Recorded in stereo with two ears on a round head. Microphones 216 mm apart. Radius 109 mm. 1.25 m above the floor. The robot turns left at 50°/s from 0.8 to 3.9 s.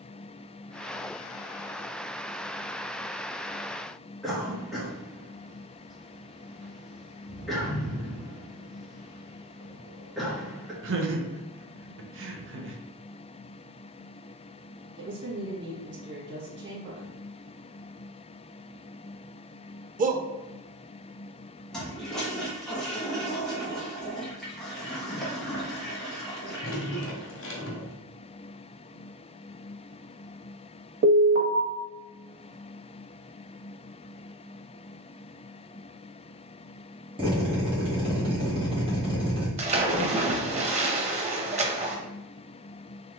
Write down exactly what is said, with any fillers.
It was for me to meet Mister Joseph Chamberlain. Oh!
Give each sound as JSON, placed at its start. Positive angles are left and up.
{"t": 4.2, "sound": "a cough", "side_deg": 0, "distance_m": 1.4}
{"t": 10.8, "sound": "laughter", "side_deg": -50, "distance_m": 0.8}
{"t": 15.0, "sound": "a woman speaking", "side_deg": -50, "distance_m": 1.4}
{"t": 20.0, "sound": "a shout", "side_deg": -35, "distance_m": 0.7}
{"t": 21.7, "sound": "a toilet flushing", "side_deg": 0, "distance_m": 1.1}
{"t": 26.6, "sound": "dripping", "side_deg": 55, "distance_m": 1.7}
{"t": 31.0, "sound": "an alarm", "side_deg": -45, "distance_m": 1.1}
{"t": 37.2, "sound": "a drill", "side_deg": -20, "distance_m": 1.5}
{"t": 39.6, "sound": "a splash", "side_deg": -30, "distance_m": 0.8}